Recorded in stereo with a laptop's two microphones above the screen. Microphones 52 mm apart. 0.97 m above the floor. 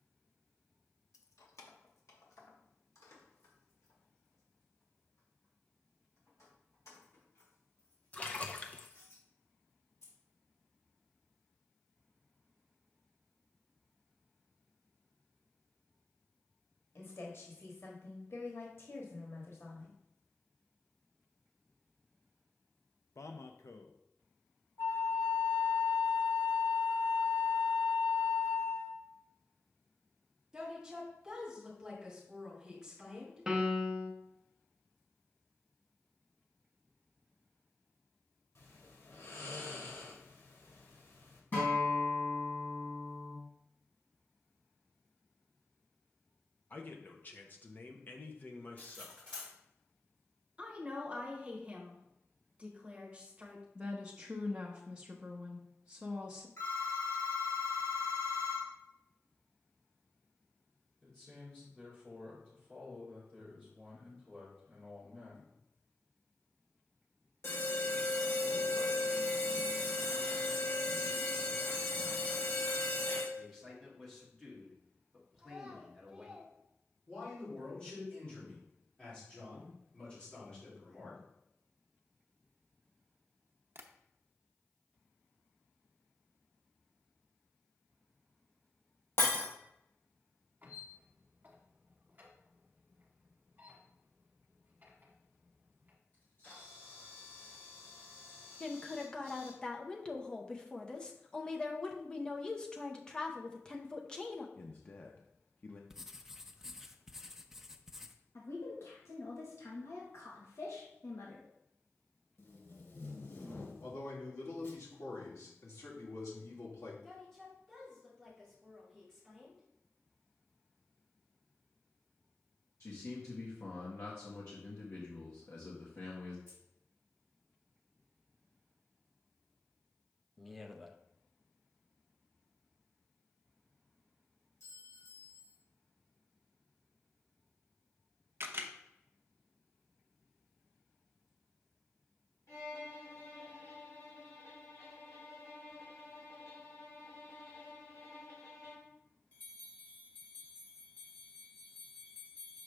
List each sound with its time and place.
1.1 s keys jangling: 80° left, 0.7 m; by 9.1 s 75° left (ahead or behind), 5 m
8.1 s a splash: 25° left (ahead or behind), 0.5 m
10.0 s keys jangling: 75° left (ahead or behind), 2 m
16.9 s a woman speaking: 55° left (ahead or behind), 1.4 m
23.1 s a man speaking: 70° left (ahead or behind), 0.6 m
24.8 s a flute: 40° left (ahead or behind), 1.5 m
30.5 s a woman speaking: 10° right (ahead or behind), 2 m
33.5 s a piano: 10° right (ahead or behind), 0.7 m
38.5 s snoring: 60° left (ahead or behind), 1.6 m
41.5 s a guitar: 40° left (ahead or behind), 3.5 m
46.7 s a man speaking: 35° left (ahead or behind), 0.8 m
48.8 s cutlery clinking: 20° left (ahead or behind), 3 m
50.6 s a woman speaking: 25° right (ahead or behind), 1.2 m
53.8 s a woman speaking: 20° right (ahead or behind), 0.8 m
56.6 s a phone ringing: 75° left (ahead or behind), 2.5 m
61.0 s a man speaking: 15° left (ahead or behind), 3 m
67.4 s an alarm: 55° left (ahead or behind), 2 m
73.4 s a man speaking: 10° left (ahead or behind), 1.6 m
75.4 s a child speaking: 10° right (ahead or behind), 1.5 m
77.1 s a man speaking: 25° left (ahead or behind), 3 m
83.8 s tapping: 45° right (ahead or behind), 0.8 m
89.2 s breaking glass: 50° left (ahead or behind), 1.4 m
90.6 s a squeak: 35° right (ahead or behind), 1.2 m
96.1 s a camera shutter: 40° left (ahead or behind), 3.5 m
98.6 s a woman speaking: 15° left (ahead or behind), 0.7 m
104.6 s a man speaking: 35° left (ahead or behind), 0.6 m
105.9 s writing: 10° right (ahead or behind), 0.5 m
108.3 s a woman speaking: 60° left (ahead or behind), 1.2 m
112.4 s tape being pulled: 50° left (ahead or behind), 1.7 m
113.8 s a man speaking: 80° left, 2 m
117.0 s a woman speaking: 15° left (ahead or behind), 2.5 m
122.8 s a man speaking: 60° left (ahead or behind), 1.3 m
126.5 s keys jangling: 80° left, 2.5 m
130.4 s a man speaking: centre (ahead or behind), 0.7 m
134.6 s a clink: 70° left (ahead or behind), 2.5 m
138.4 s a camera shutter: 50° right (ahead or behind), 0.6 m
142.5 s a violin: 80° left, 2 m
149.3 s a bell: 30° left (ahead or behind), 1.1 m